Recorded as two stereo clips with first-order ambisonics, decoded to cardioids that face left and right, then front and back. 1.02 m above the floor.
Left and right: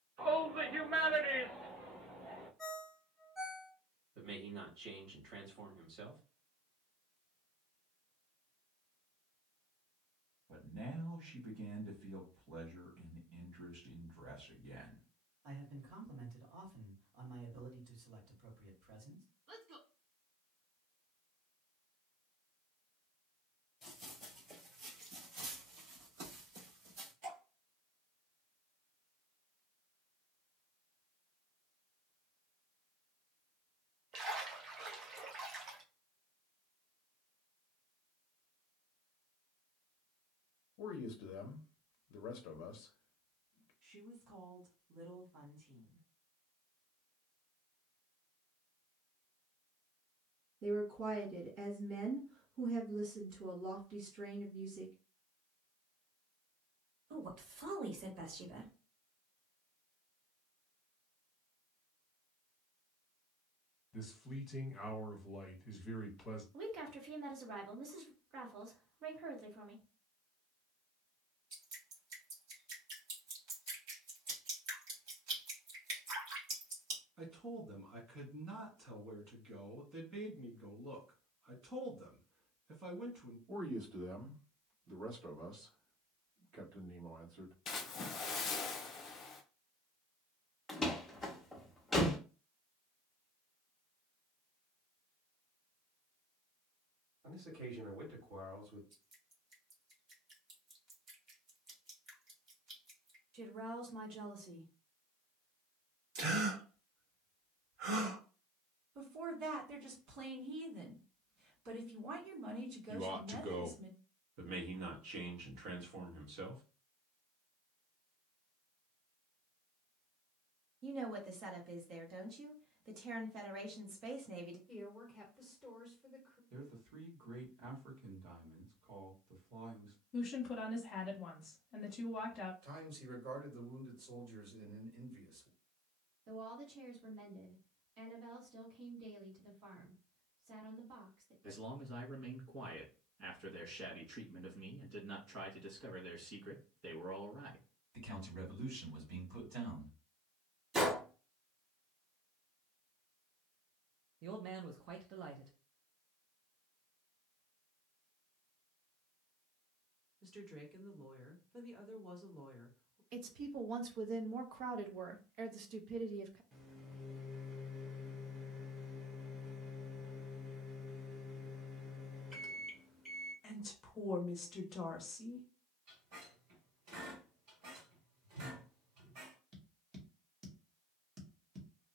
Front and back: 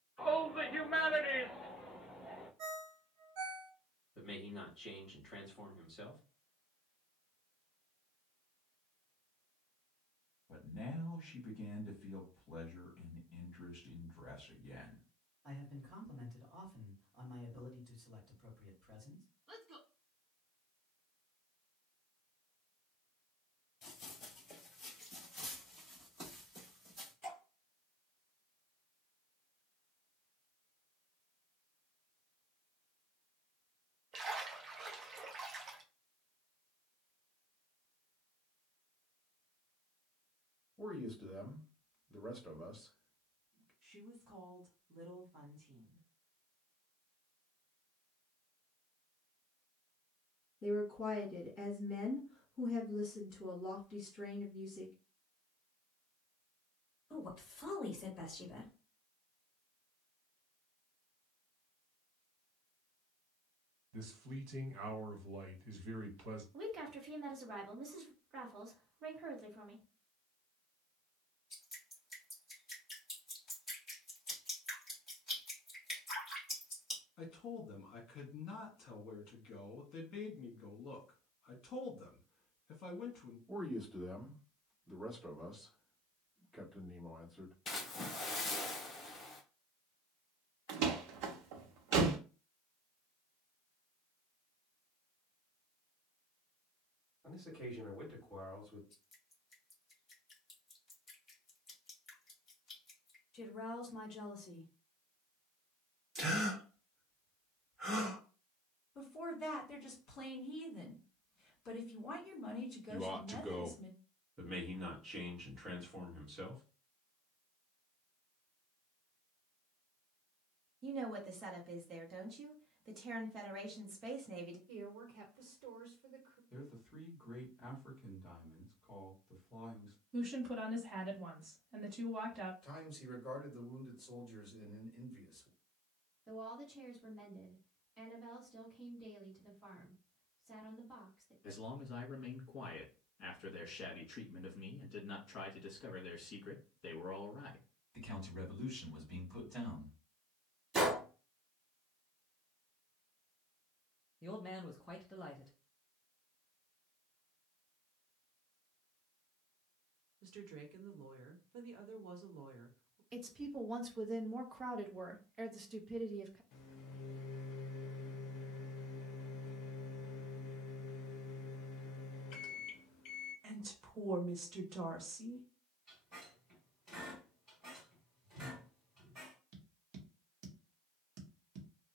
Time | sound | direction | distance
0.2 | a shout | 115° right | 1.0 m
2.6 | a ringtone | 165° right | 1.0 m
4.2 | a man speaking | 70° right | 1.9 m
10.5 | a man speaking | 50° right | 1.2 m
15.4 | a man speaking | 105° right | 1.7 m
19.5 | a woman speaking | 115° right | 1.0 m
23.8 | running footsteps | 5° right | 1.1 m
27.2 | dripping | 105° right | 2 m
34.1 | a splash | 130° right | 0.6 m
40.8 | a man speaking | 80° left | 0.5 m
43.8 | a woman speaking | 125° right | 1.0 m
50.6 | a woman speaking | 60° right | 1.9 m
57.1 | a woman speaking | 65° right | 1.4 m
63.9 | a man speaking | 165° left | 1.1 m
66.5 | a woman speaking | 125° right | 0.9 m
71.5 | dripping | 90° right | 1.3 m
77.2 | a man speaking | 35° right | 1.2 m
83.5 | a man speaking | 95° right | 1.4 m
87.7 | a splash | 55° left | 0.7 m
90.7 | a door slam | 175° left | 0.6 m
97.2 | a man speaking | 85° right | 1.9 m
98.9 | dripping | 60° right | 0.8 m
103.3 | a woman speaking | 50° right | 1.0 m
106.2 | a gasp | 110° right | 1.9 m
109.0 | a woman speaking | 55° right | 1.7 m
112.9 | a man speaking | 105° right | 0.8 m
114.4 | a man speaking | 110° right | 1.2 m
120.8 | a woman speaking | 130° right | 0.8 m
124.7 | a woman speaking | straight behind | 0.9 m
126.5 | a man speaking | 70° right | 1.5 m
130.1 | a woman speaking | 130° left | 0.9 m
132.6 | a man speaking | 70° right | 1.7 m
136.3 | a woman speaking | 110° right | 1.1 m
141.4 | a man speaking | 45° right | 1.4 m
147.9 | a man speaking | 100° right | 2.0 m
150.7 | a gunshot | 130° right | 1.0 m
154.2 | a man speaking | 85° right | 0.5 m
160.2 | a woman speaking | 165° right | 0.9 m
163.1 | a woman speaking | 115° right | 0.6 m
166.5 | a microwave | 15° right | 0.6 m
173.4 | a woman speaking | 135° left | 0.7 m
175.9 | a squeak | 105° right | 1.9 m
179.5 | tapping | 160° right | 0.8 m